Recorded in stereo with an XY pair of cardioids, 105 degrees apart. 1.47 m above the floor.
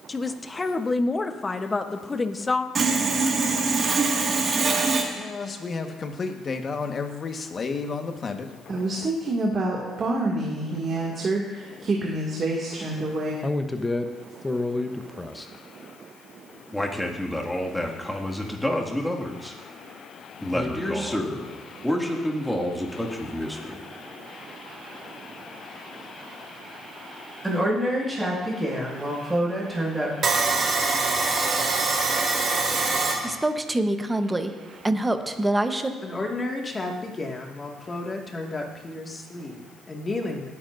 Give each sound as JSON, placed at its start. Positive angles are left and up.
{"t": 0.1, "sound": "a woman speaking", "azimuth_deg": 20, "distance_m": 1.0}
{"t": 2.8, "sound": "sawing", "azimuth_deg": -45, "distance_m": 2.0}
{"t": 5.1, "sound": "a man speaking", "azimuth_deg": 35, "distance_m": 1.4}
{"t": 8.7, "sound": "a woman speaking", "azimuth_deg": -45, "distance_m": 2.0}
{"t": 13.4, "sound": "a man speaking", "azimuth_deg": 10, "distance_m": 0.8}
{"t": 16.7, "sound": "a man speaking", "azimuth_deg": 0, "distance_m": 2.0}
{"t": 20.5, "sound": "a man speaking", "azimuth_deg": 0, "distance_m": 2.5}
{"t": 27.4, "sound": "a woman speaking", "azimuth_deg": -15, "distance_m": 6.5}
{"t": 30.2, "sound": "sawing", "azimuth_deg": -55, "distance_m": 2.5}
{"t": 33.2, "sound": "a woman speaking", "azimuth_deg": -20, "distance_m": 1.0}
{"t": 36.0, "sound": "a woman speaking", "azimuth_deg": 20, "distance_m": 2.0}